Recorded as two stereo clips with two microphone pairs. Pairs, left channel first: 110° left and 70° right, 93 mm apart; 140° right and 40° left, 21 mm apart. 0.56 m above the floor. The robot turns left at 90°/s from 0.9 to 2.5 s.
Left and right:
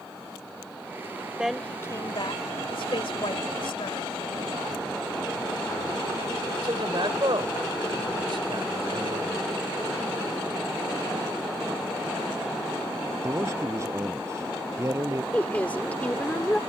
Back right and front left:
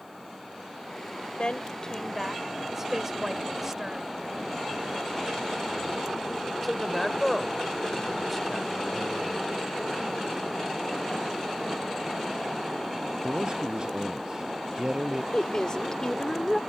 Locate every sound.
1.4 s a woman speaking: 150° right; by 4.1 s 110° left
6.6 s a man speaking: 60° right
13.2 s a man speaking: 15° right
15.3 s a woman speaking: 175° left